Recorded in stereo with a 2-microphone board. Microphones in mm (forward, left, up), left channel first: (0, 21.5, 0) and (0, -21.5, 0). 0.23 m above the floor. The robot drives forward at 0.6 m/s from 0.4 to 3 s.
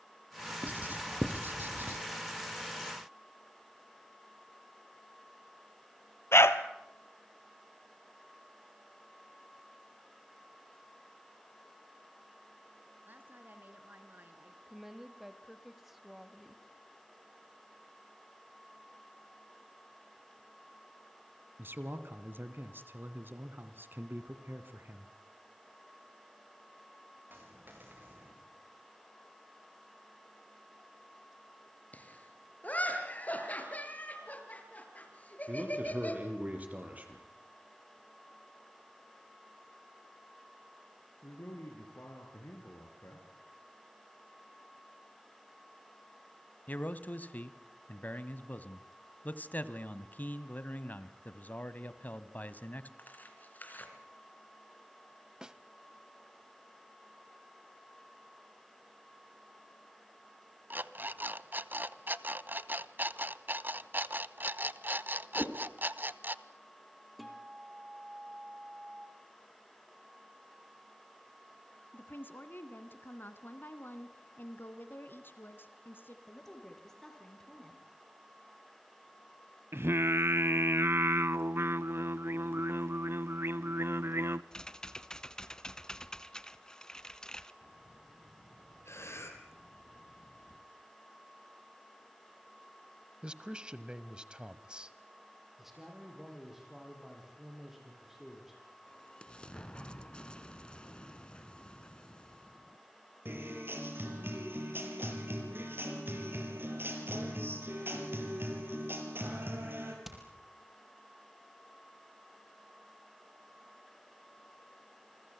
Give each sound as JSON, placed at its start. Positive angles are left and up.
{"t": 0.6, "sound": "writing", "side_deg": -40, "distance_m": 1.2}
{"t": 6.3, "sound": "a dog barking", "side_deg": 75, "distance_m": 1.3}
{"t": 13.1, "sound": "a woman speaking", "side_deg": -45, "distance_m": 2.5}
{"t": 14.7, "sound": "a woman speaking", "side_deg": -5, "distance_m": 1.4}
{"t": 21.6, "sound": "a man speaking", "side_deg": -55, "distance_m": 1.8}
{"t": 27.3, "sound": "a dropped coin", "side_deg": -50, "distance_m": 5.5}
{"t": 31.9, "sound": "laughter", "side_deg": 35, "distance_m": 5.0}
{"t": 35.5, "sound": "a man speaking", "side_deg": -35, "distance_m": 5.0}
{"t": 41.2, "sound": "a man speaking", "side_deg": 55, "distance_m": 4.0}
{"t": 46.7, "sound": "a man speaking", "side_deg": 40, "distance_m": 1.2}
{"t": 53.0, "sound": "tearing paper", "side_deg": 45, "distance_m": 3.0}
{"t": 55.4, "sound": "a snare drum", "side_deg": -15, "distance_m": 0.7}
{"t": 60.7, "sound": "an alarm clock", "side_deg": -50, "distance_m": 0.7}
{"t": 65.3, "sound": "a whoosh", "side_deg": 35, "distance_m": 3.5}
{"t": 67.2, "sound": "a guitar", "side_deg": 0, "distance_m": 3.5}
{"t": 71.9, "sound": "a woman speaking", "side_deg": 50, "distance_m": 2.0}
{"t": 76.3, "sound": "a woman speaking", "side_deg": 10, "distance_m": 4.0}
{"t": 79.7, "sound": "singing", "side_deg": -65, "distance_m": 0.6}
{"t": 84.5, "sound": "typing on a keyboard", "side_deg": 15, "distance_m": 0.7}
{"t": 87.6, "sound": "breathing", "side_deg": 85, "distance_m": 3.0}
{"t": 93.2, "sound": "a man speaking", "side_deg": -20, "distance_m": 1.0}
{"t": 95.6, "sound": "a man speaking", "side_deg": -5, "distance_m": 7.0}
{"t": 98.9, "sound": "an explosion", "side_deg": 20, "distance_m": 1.4}
{"t": 103.2, "sound": "a guitar", "side_deg": -55, "distance_m": 5.5}
{"t": 110.0, "sound": "hammering", "side_deg": -5, "distance_m": 5.5}